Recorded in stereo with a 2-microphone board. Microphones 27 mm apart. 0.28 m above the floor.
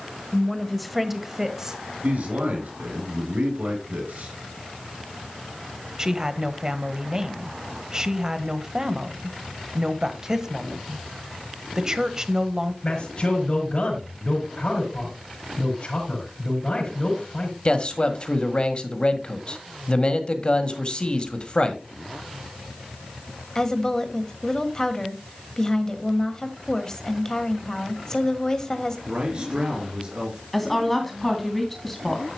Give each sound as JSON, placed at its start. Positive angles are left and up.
{"t": 0.3, "sound": "a woman speaking", "side_deg": 15, "distance_m": 1.2}
{"t": 2.0, "sound": "a man speaking", "side_deg": -75, "distance_m": 5.0}
{"t": 6.0, "sound": "a woman speaking", "side_deg": -25, "distance_m": 1.1}
{"t": 12.8, "sound": "a man speaking", "side_deg": 40, "distance_m": 4.5}
{"t": 17.6, "sound": "a man speaking", "side_deg": 40, "distance_m": 1.6}
{"t": 23.6, "sound": "a woman speaking", "side_deg": 20, "distance_m": 1.4}
{"t": 29.1, "sound": "a man speaking", "side_deg": -40, "distance_m": 3.5}
{"t": 30.5, "sound": "a woman speaking", "side_deg": 5, "distance_m": 2.0}